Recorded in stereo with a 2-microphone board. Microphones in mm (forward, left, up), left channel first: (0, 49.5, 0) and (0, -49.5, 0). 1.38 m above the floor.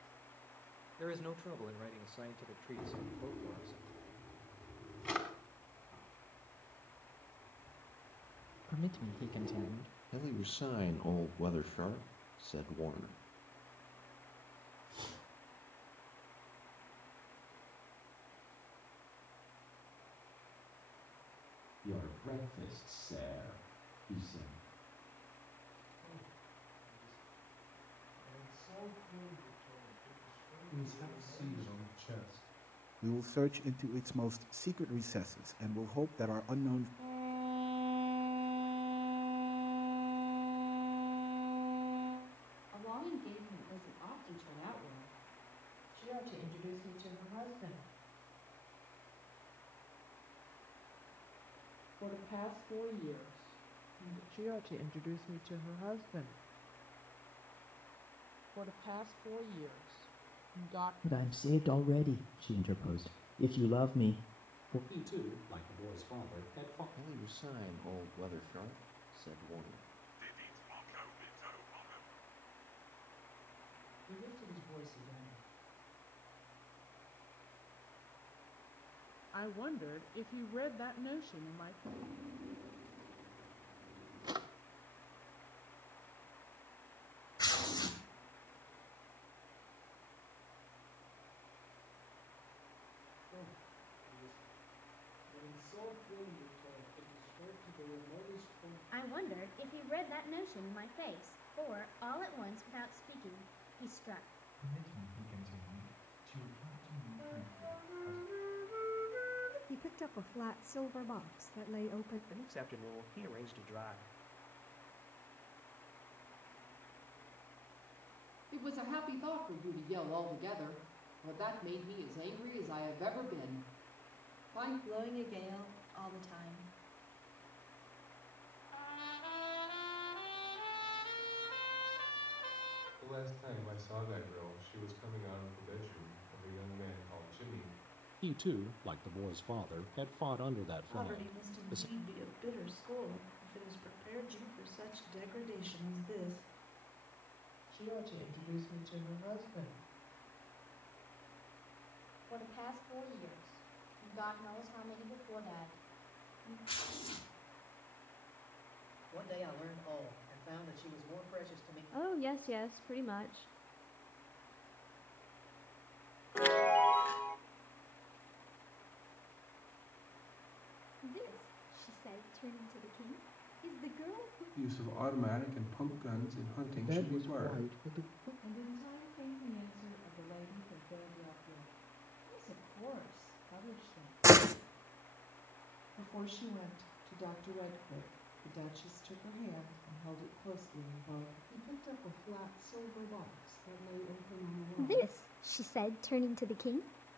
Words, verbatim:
There is no trouble in writing a scientific treatise on folklorism. Permit me, he continued. Tell your sign, old weather shark, said Warner. Your breakfast, sir, he said. Please have a seat on the chest. We will search into its most secret recesses, and will hope that our unknown... A long engagement doesn't often turn out well. She ought to introduce me to her husband. For the past four years. She ought to introduce me to her husband. For the past four years. Doctor. But I'm saved already, she interposed. If you love me. For he too, like the boy's father, had fought. Tell your sign, old weather shark, said Warner. He lifted his voice again. I wondered if he read that notion in my... Oh, he whispered. But in South Wilmington, it was heard to be a mother's phone. I wondered if he read that notion in my face, for, all at once, without speaking, he struck. Permit me, he continued, to recount to you briefly. He picked up a flat silver box that lay open. The next afternoon, he arranged to drive. It was a happy thought for you to yell all together, but that made me as angry as I have ever been. By blowing a gale all the time. The last time I saw that girl, she was coming out of the bedroom of a young man called Jimmy. He too, like the boy's father, had fought under that flag. Poverty must indeed be a bitter school if it has prepared you for such degradation as this. She ought to introduce me to her husband. For the past four years, and God knows how many before that. One day I learned all and found that she was more precious to me. Oh, yes, yes, pretty much. This, she said, turning to the king, is the girl who... Use of automatic and pump guns in hunting that should be required. Right. And in time came the answer of the lady from Philadelphia. Yes, of course. Publish them. Before she went to Doctor Redcliffe, the Duchess took her hand and held it closely in both. He picked up a flat silver box that lay open on the wall. This, she said, turning to the king,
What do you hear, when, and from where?
1.0 s a man speaking: 10° right (ahead or behind), 1.6 m
2.8 s a drawer: 10° left (ahead or behind), 3 m
8.7 s a man speaking: 50° left (ahead or behind), 0.8 m
10.1 s a man speaking: 75° left (ahead or behind), 1.2 m
14.9 s a whoosh: 50° right (ahead or behind), 6 m
21.8 s a man speaking: 50° left (ahead or behind), 3.5 m
26.0 s a man speaking: 10° left (ahead or behind), 9.5 m
30.7 s a man speaking: 80° left, 6 m
33.0 s a man speaking: 25° right (ahead or behind), 0.6 m
37.0 s a violin: 75° right (ahead or behind), 0.9 m
42.7 s a woman speaking: 70° left (ahead or behind), 6.5 m
45.9 s a woman speaking: 25° right (ahead or behind), 8 m
52.0 s a woman speaking: 75° left (ahead or behind), 3 m
54.3 s a woman speaking: 10° right (ahead or behind), 0.8 m
58.6 s a woman speaking: 50° right (ahead or behind), 0.9 m
61.0 s a man speaking: 55° left (ahead or behind), 0.8 m
64.9 s a man speaking: 35° left (ahead or behind), 4 m
67.0 s a man speaking: 50° right (ahead or behind), 1.6 m
70.2 s whispering: 25° right (ahead or behind), 1.0 m
74.1 s a man speaking: 45° left (ahead or behind), 6 m
79.3 s a woman speaking: 40° left (ahead or behind), 0.9 m
81.8 s a drawer: 45° right (ahead or behind), 1.2 m
87.4 s tearing paper: 45° left (ahead or behind), 3 m
93.3 s a man speaking: 75° left (ahead or behind), 3.5 m
98.9 s a woman speaking: 25° left (ahead or behind), 2.5 m
104.6 s a man speaking: 5° left (ahead or behind), 7.5 m
107.2 s a flute: 20° right (ahead or behind), 1.9 m
109.7 s a woman speaking: 25° left (ahead or behind), 0.9 m
112.3 s a man speaking: centre (ahead or behind), 1.6 m
118.5 s a woman speaking: 40° right (ahead or behind), 3 m
124.8 s a woman speaking: 5° right (ahead or behind), 4.5 m
128.7 s a trumpet: 60° left (ahead or behind), 3 m
133.0 s a man speaking: 35° right (ahead or behind), 6.5 m
138.2 s a man speaking: 55° right (ahead or behind), 0.6 m
140.9 s a woman speaking: 15° right (ahead or behind), 4 m
147.7 s a woman speaking: 45° left (ahead or behind), 7.5 m
152.3 s a woman speaking: 40° left (ahead or behind), 6.5 m
156.7 s tearing paper: 65° left (ahead or behind), 3 m
159.1 s a man speaking: 40° left (ahead or behind), 6 m
161.9 s a woman speaking: 15° left (ahead or behind), 0.6 m
166.3 s a chime: 20° left (ahead or behind), 1.2 m
171.0 s a woman speaking: 30° left (ahead or behind), 2.5 m
174.6 s a man speaking: 30° left (ahead or behind), 4 m
176.8 s a woman speaking: 60° right (ahead or behind), 1.1 m
178.4 s a woman speaking: 70° left (ahead or behind), 3 m
184.2 s a gunshot: 30° right (ahead or behind), 1.0 m
186.0 s a woman speaking: 80° left, 3 m
191.5 s a woman speaking: 60° left (ahead or behind), 4.5 m
194.8 s a woman speaking: 30° left (ahead or behind), 0.6 m